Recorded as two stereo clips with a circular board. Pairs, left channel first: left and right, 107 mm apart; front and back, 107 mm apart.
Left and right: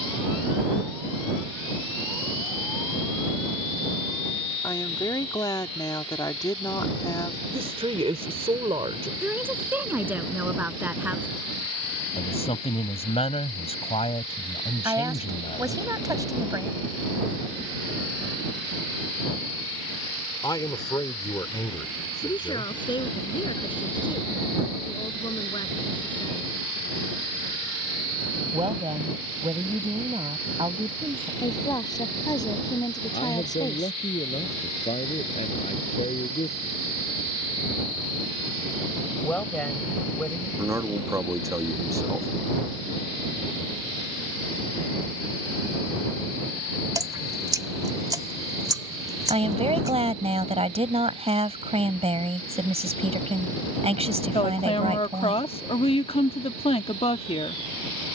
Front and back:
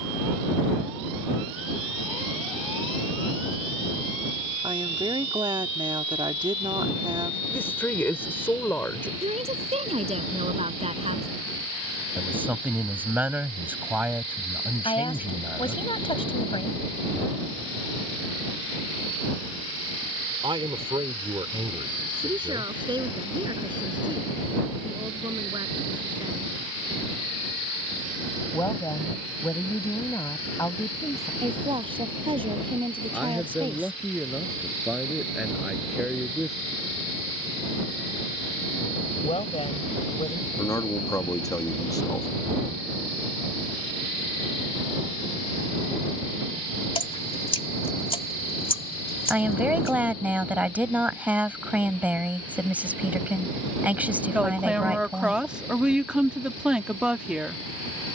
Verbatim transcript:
I am very glad now that I did not have... This tree is so large. There ain't a thing I don't know about that house. There was something in his manner, his quiet and unchanging I asked, manner. Was he not touched in the brain? I am afraid you are angry. Pretty sure I'll stay with him. We are Christians too. The old woman wept when she said it. Well then, whether you do or not, I'll give him some. A flash of pleasure came into the child's face. I have been lucky enough to find it, and I carry it with me. Well then, whether you... Bernardo will probably tell you himself. I am very glad now that I did not have cranberry, said Missus Peterkin, anxious to Shall find I clamber a bright across, point. Or will you come to the plank above here?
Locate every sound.
4.6 s a woman speaking: 140° left
7.5 s a woman speaking: 70° right
9.2 s a woman speaking: 160° right
12.2 s a man speaking: 105° left
14.8 s a woman speaking: 35° right
20.4 s a man speaking: 140° left
22.2 s a woman speaking: 135° left
28.5 s a woman speaking: 60° right
31.4 s a woman speaking: 140° left
33.1 s a man speaking: 95° left
39.2 s a woman speaking: 15° left
40.6 s a man speaking: 45° right
47.0 s dripping: 35° right
49.3 s a woman speaking: 105° right
54.3 s a woman speaking: 100° left